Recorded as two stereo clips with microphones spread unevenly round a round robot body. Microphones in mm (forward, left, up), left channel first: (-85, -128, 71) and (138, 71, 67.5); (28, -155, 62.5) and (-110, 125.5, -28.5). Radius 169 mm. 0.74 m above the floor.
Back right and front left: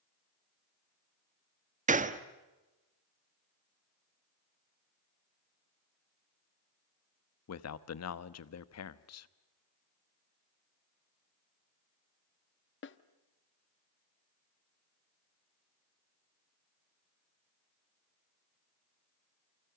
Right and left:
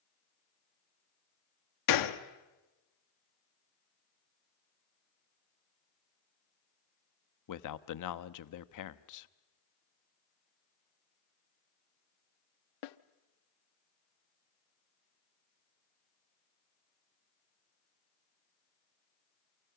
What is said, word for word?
without the knowledge of their parents.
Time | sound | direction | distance
1.9 | a gunshot | 25° right | 1.1 m
7.5 | a man speaking | 105° right | 1.0 m
12.8 | a snare drum | 85° right | 0.9 m